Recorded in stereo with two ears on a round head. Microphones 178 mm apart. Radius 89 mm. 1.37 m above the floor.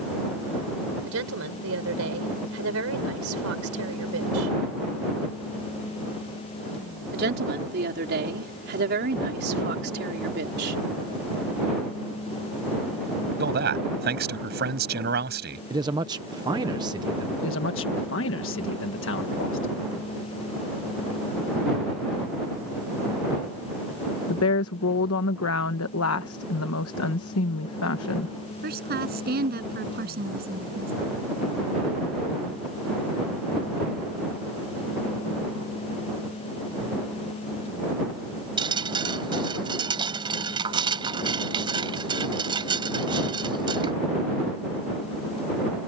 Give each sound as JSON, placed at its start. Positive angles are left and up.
{"t": 1.1, "sound": "a woman speaking", "side_deg": -80}
{"t": 7.1, "sound": "a woman speaking", "side_deg": -55}
{"t": 13.4, "sound": "a man speaking", "side_deg": -55}
{"t": 15.7, "sound": "a man speaking", "side_deg": -20}
{"t": 17.4, "sound": "a man speaking", "side_deg": 70}
{"t": 24.3, "sound": "a woman speaking", "side_deg": 80}
{"t": 28.6, "sound": "a woman speaking", "side_deg": -50}
{"t": 38.6, "sound": "dripping", "side_deg": -25}